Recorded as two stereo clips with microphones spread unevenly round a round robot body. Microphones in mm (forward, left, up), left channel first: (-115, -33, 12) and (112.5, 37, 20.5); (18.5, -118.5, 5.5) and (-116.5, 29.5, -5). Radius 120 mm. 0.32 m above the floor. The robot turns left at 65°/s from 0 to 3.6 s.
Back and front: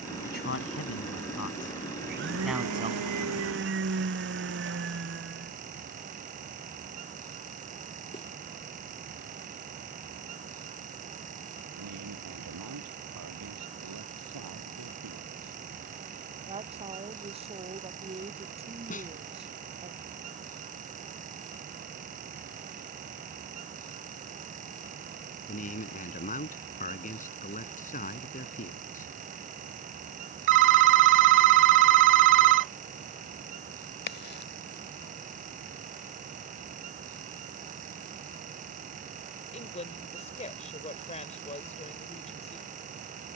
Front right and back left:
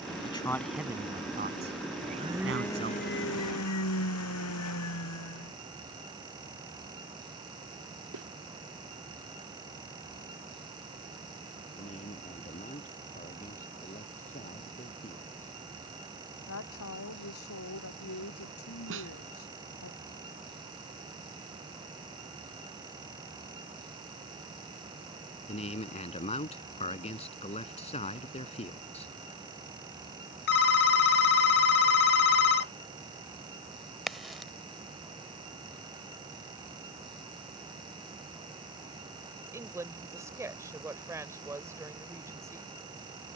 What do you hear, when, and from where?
0.2 s a man speaking: 105° right; by 3.0 s 70° left
2.0 s a blender: 75° left; by 5.5 s 25° right
8.1 s footsteps: 125° left
11.8 s a man speaking: 15° left
16.5 s a woman speaking: 50° right
18.9 s a snare drum: 140° left
25.5 s a man speaking: 105° right
30.5 s a phone ringing: 10° right
34.1 s a crack: 140° right
39.5 s a woman speaking: 170° right